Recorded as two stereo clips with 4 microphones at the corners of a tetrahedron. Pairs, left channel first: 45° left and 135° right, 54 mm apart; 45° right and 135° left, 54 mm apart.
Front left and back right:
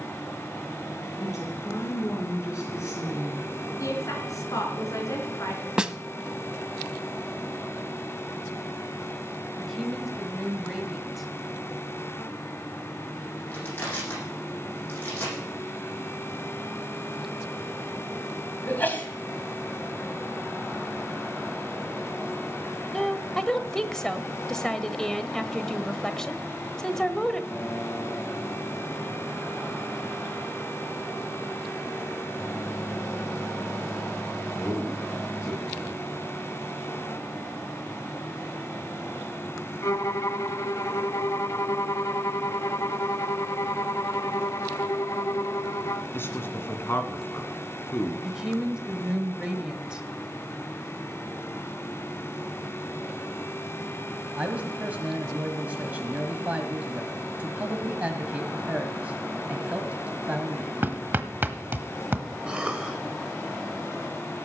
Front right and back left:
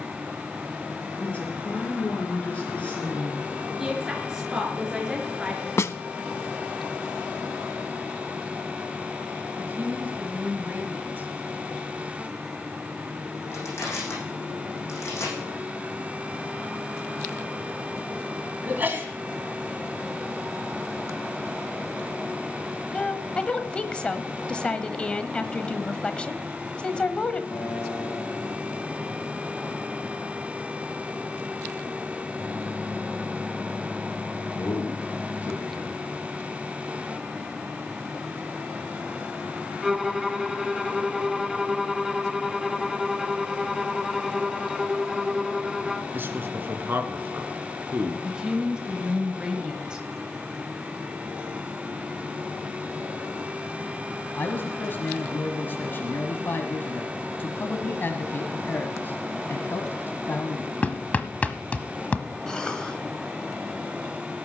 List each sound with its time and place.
1.2 s a woman speaking: 20° left, 3.5 m
3.8 s a woman speaking: 55° left, 3.5 m
5.8 s a snare drum: 60° right, 0.6 m
9.6 s a woman speaking: 135° left, 1.7 m
13.5 s crushing: 10° right, 9 m
18.7 s a sneeze: 90° left, 2 m
22.9 s a woman speaking: 15° right, 1.0 m
27.5 s a guitar: straight ahead, 4 m
32.4 s a microwave: 115° left, 1.3 m
34.6 s a man speaking: 15° right, 5.5 m
39.8 s a violin: 50° left, 0.7 m
46.1 s a man speaking: 90° left, 2.5 m
48.2 s a woman speaking: 175° left, 1.0 m
54.4 s a man speaking: 80° right, 1.4 m
60.8 s hammering: 95° right, 1.1 m
62.5 s a cough: 95° right, 1.2 m